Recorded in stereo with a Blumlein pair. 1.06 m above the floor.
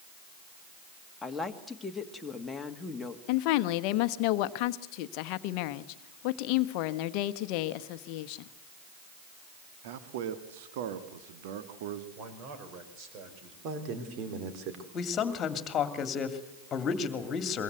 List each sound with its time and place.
1.2 s a woman speaking: 5° left, 1.8 m
3.3 s a woman speaking: 45° left, 1.1 m
9.8 s a man speaking: 50° right, 1.6 m
12.2 s a man speaking: 35° right, 5 m
13.6 s a man speaking: 40° right, 3 m
14.9 s a man speaking: 25° left, 2.5 m